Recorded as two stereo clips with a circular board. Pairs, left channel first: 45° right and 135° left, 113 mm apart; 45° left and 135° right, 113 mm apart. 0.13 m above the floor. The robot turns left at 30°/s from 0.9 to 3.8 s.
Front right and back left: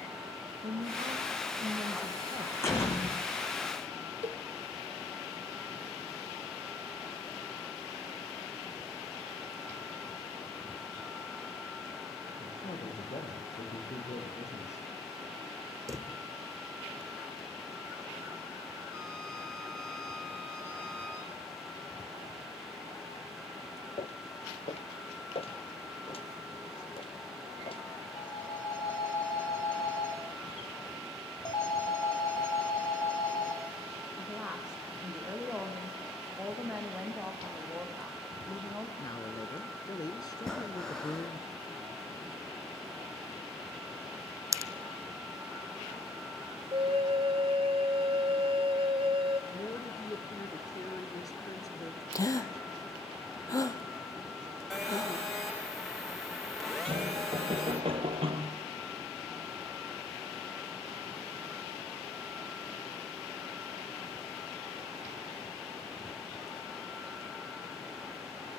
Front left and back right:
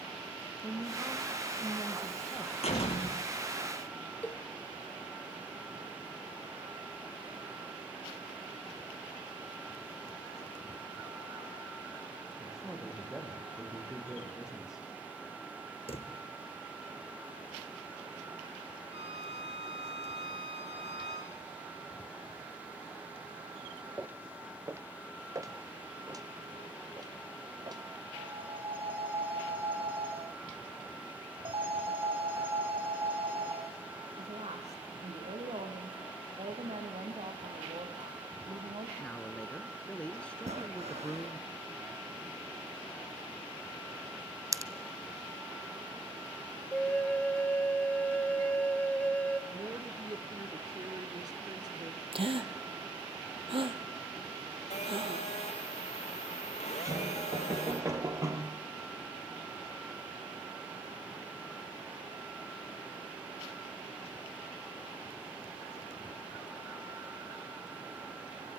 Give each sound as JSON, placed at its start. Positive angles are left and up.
{"t": 0.6, "sound": "a woman speaking", "azimuth_deg": 145, "distance_m": 5.5}
{"t": 2.6, "sound": "a door slam", "azimuth_deg": 20, "distance_m": 7.0}
{"t": 4.2, "sound": "a cowbell", "azimuth_deg": 120, "distance_m": 2.0}
{"t": 12.4, "sound": "a man speaking", "azimuth_deg": -50, "distance_m": 7.5}
{"t": 15.9, "sound": "a drawer", "azimuth_deg": 75, "distance_m": 2.0}
{"t": 18.9, "sound": "a violin", "azimuth_deg": -130, "distance_m": 9.0}
{"t": 24.0, "sound": "footsteps", "azimuth_deg": -60, "distance_m": 0.9}
{"t": 28.1, "sound": "a phone ringing", "azimuth_deg": -95, "distance_m": 6.5}
{"t": 34.2, "sound": "a woman speaking", "azimuth_deg": -140, "distance_m": 7.0}
{"t": 39.0, "sound": "a man speaking", "azimuth_deg": -30, "distance_m": 1.2}
{"t": 40.4, "sound": "breathing", "azimuth_deg": -130, "distance_m": 4.0}
{"t": 44.5, "sound": "a pop", "azimuth_deg": 180, "distance_m": 0.8}
{"t": 46.7, "sound": "a flute", "azimuth_deg": 120, "distance_m": 1.5}
{"t": 49.5, "sound": "a woman speaking", "azimuth_deg": -95, "distance_m": 2.5}
{"t": 52.1, "sound": "a gasp", "azimuth_deg": -105, "distance_m": 1.6}
{"t": 54.7, "sound": "a phone buzzing", "azimuth_deg": 45, "distance_m": 7.5}
{"t": 56.9, "sound": "knocking", "azimuth_deg": 165, "distance_m": 2.0}